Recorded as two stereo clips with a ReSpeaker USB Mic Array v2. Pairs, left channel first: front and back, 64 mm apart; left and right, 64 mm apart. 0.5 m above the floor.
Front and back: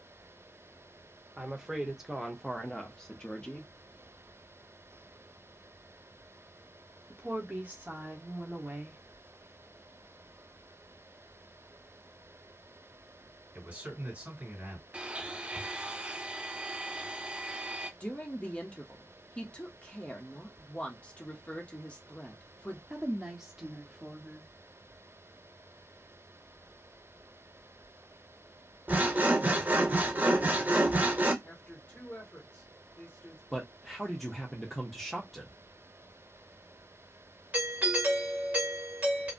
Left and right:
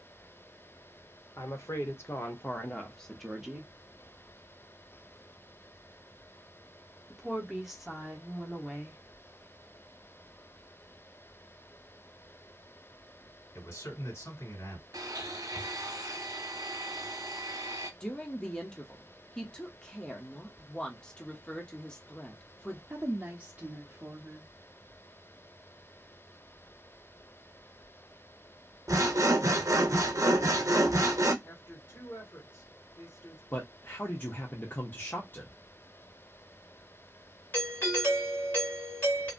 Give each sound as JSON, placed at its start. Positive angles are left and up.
{"t": 1.4, "sound": "a woman speaking", "azimuth_deg": 105, "distance_m": 1.2}
{"t": 7.1, "sound": "a woman speaking", "azimuth_deg": -170, "distance_m": 1.0}
{"t": 13.5, "sound": "a man speaking", "azimuth_deg": 120, "distance_m": 2.0}
{"t": 14.9, "sound": "a blender", "azimuth_deg": -105, "distance_m": 0.7}
{"t": 18.0, "sound": "a woman speaking", "azimuth_deg": 35, "distance_m": 0.8}
{"t": 22.9, "sound": "a woman speaking", "azimuth_deg": -105, "distance_m": 0.7}
{"t": 28.9, "sound": "sawing", "azimuth_deg": -120, "distance_m": 0.7}
{"t": 31.4, "sound": "a woman speaking", "azimuth_deg": 45, "distance_m": 1.5}
{"t": 33.5, "sound": "a man speaking", "azimuth_deg": 90, "distance_m": 0.8}
{"t": 37.5, "sound": "a doorbell", "azimuth_deg": 130, "distance_m": 2.5}